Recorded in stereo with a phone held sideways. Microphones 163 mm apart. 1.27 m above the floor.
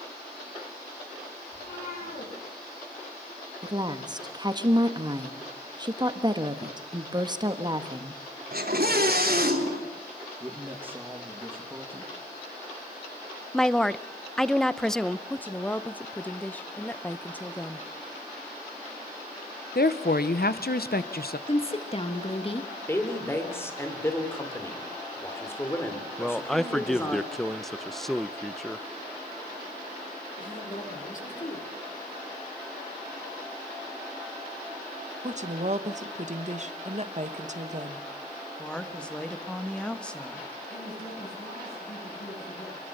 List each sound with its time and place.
1.5 s a cat meowing: 80° left, 8 m
3.6 s a woman speaking: 25° right (ahead or behind), 1.5 m
8.5 s a scream: 70° right (ahead or behind), 4 m
10.4 s a man speaking: 15° right (ahead or behind), 2 m
13.5 s a woman speaking: 5° left (ahead or behind), 0.7 m
15.3 s a woman speaking: 10° left (ahead or behind), 0.7 m
19.8 s a woman speaking: 70° left (ahead or behind), 1.0 m
21.5 s a woman speaking: 35° left (ahead or behind), 1.6 m
22.9 s a woman speaking: 15° left (ahead or behind), 3.5 m
26.2 s a man speaking: centre (ahead or behind), 0.6 m
30.4 s a woman speaking: 55° left (ahead or behind), 4.5 m
35.2 s a woman speaking: 45° right (ahead or behind), 1.3 m
38.6 s a woman speaking: 5° left (ahead or behind), 1.5 m
40.7 s a woman speaking: 80° left, 9 m